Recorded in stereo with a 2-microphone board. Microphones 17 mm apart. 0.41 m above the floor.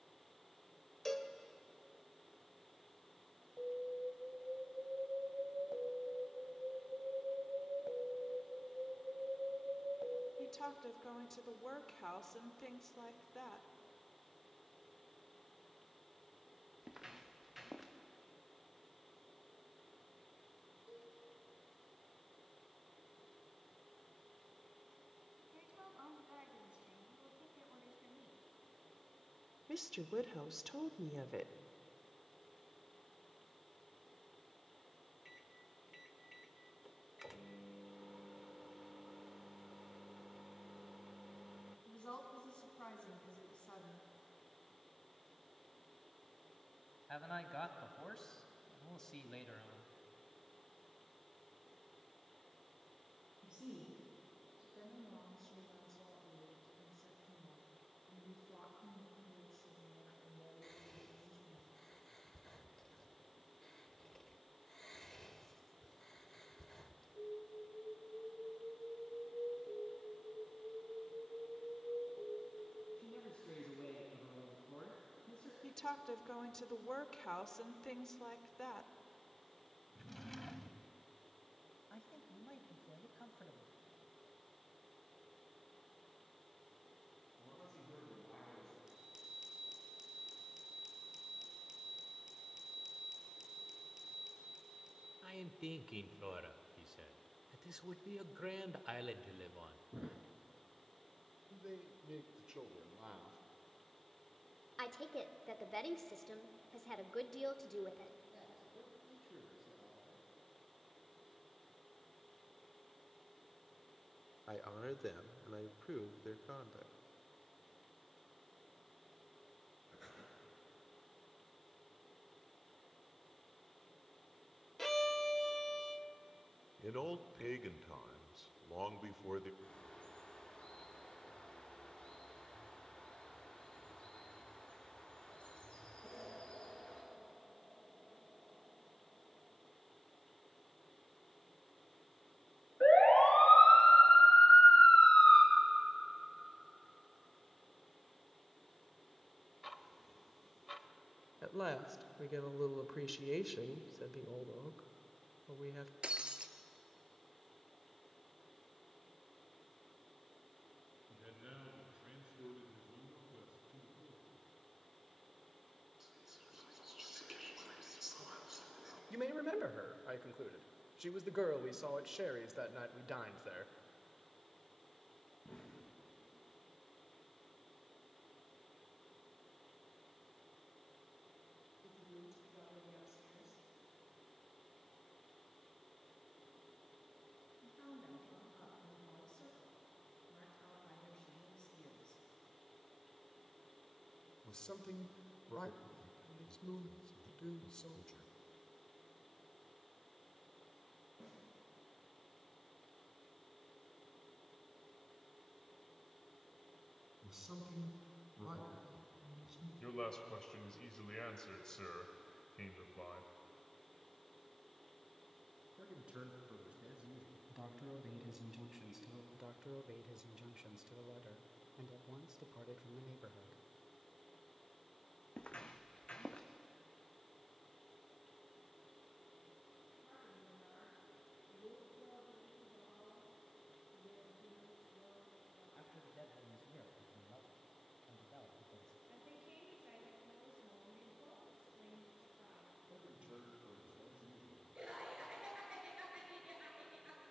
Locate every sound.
1.1 s a cowbell: 20° left (ahead or behind), 1.5 m
3.6 s an alarm: 40° right (ahead or behind), 3 m
10.4 s a woman speaking: 15° left (ahead or behind), 1.2 m
16.8 s footsteps: 30° right (ahead or behind), 2 m; by 17.9 s 5° right (ahead or behind), 2.5 m
20.9 s a cowbell: 85° right, 8 m
25.5 s a woman speaking: 75° right (ahead or behind), 3 m
29.7 s a woman speaking: 20° right (ahead or behind), 0.9 m
35.2 s a microwave: 15° right (ahead or behind), 0.9 m
41.9 s a woman speaking: 65° left (ahead or behind), 3.5 m
47.1 s a man speaking: 30° left (ahead or behind), 2 m
53.4 s a woman speaking: 45° right (ahead or behind), 8.5 m
54.8 s a woman speaking: 10° left (ahead or behind), 5.5 m
60.6 s whispering: 15° left (ahead or behind), 1.3 m
67.2 s an alarm: 10° left (ahead or behind), 7.5 m
73.0 s a man speaking: 50° left (ahead or behind), 3.5 m
75.6 s a woman speaking: 25° left (ahead or behind), 1.1 m
80.0 s a drawer: 5° left (ahead or behind), 1.1 m
81.9 s a man speaking: 50° left (ahead or behind), 2.5 m
87.4 s a man speaking: 10° left (ahead or behind), 8.5 m
88.9 s a bicycle bell: 30° right (ahead or behind), 6 m
95.2 s a man speaking: 30° right (ahead or behind), 0.9 m
99.9 s a thud: 45° right (ahead or behind), 1.7 m
101.5 s a man speaking: 40° right (ahead or behind), 1.7 m
104.8 s a woman speaking: 10° left (ahead or behind), 1.0 m
108.3 s a man speaking: 15° right (ahead or behind), 6 m
114.5 s a man speaking: 5° left (ahead or behind), 0.8 m
119.9 s breathing: 5° right (ahead or behind), 4.5 m
124.8 s a violin: 10° left (ahead or behind), 0.8 m
126.8 s a man speaking: 10° right (ahead or behind), 0.9 m
129.6 s a bird: 70° left (ahead or behind), 5.5 m
136.0 s an explosion: 5° left (ahead or behind), 4 m
142.8 s a siren: 80° left, 5 m; by 145.4 s 70° left (ahead or behind), 3.5 m
149.6 s ticking: 5° right (ahead or behind), 1.0 m
151.4 s a woman speaking: 10° right (ahead or behind), 1.2 m
156.0 s breaking glass: 65° right (ahead or behind), 1.1 m
161.1 s a man speaking: 65° right (ahead or behind), 6 m
166.0 s whispering: 15° right (ahead or behind), 4 m
169.1 s a man speaking: 25° right (ahead or behind), 1.1 m
175.4 s an explosion: 80° left, 4.5 m
181.8 s a woman speaking: 25° right (ahead or behind), 8 m
187.6 s a woman speaking: 40° left (ahead or behind), 7 m
194.4 s a man speaking: 40° left (ahead or behind), 1.4 m
201.2 s a snare drum: 30° right (ahead or behind), 9.5 m
207.2 s a man speaking: 10° right (ahead or behind), 4.5 m
209.8 s a man speaking: 35° left (ahead or behind), 1.8 m
215.8 s a man speaking: 70° right (ahead or behind), 5 m
217.5 s a man speaking: 25° right (ahead or behind), 2.5 m
219.3 s a man speaking: 35° right (ahead or behind), 1.1 m
225.4 s footsteps: 80° left, 1.7 m; by 226.5 s 75° left (ahead or behind), 2 m
230.0 s a woman speaking: 35° left (ahead or behind), 9.5 m
235.8 s a man speaking: 45° left (ahead or behind), 2.5 m
239.1 s a woman speaking: 70° right (ahead or behind), 7.5 m
242.9 s a man speaking: 80° right, 9 m
244.8 s laughter: 55° right (ahead or behind), 8 m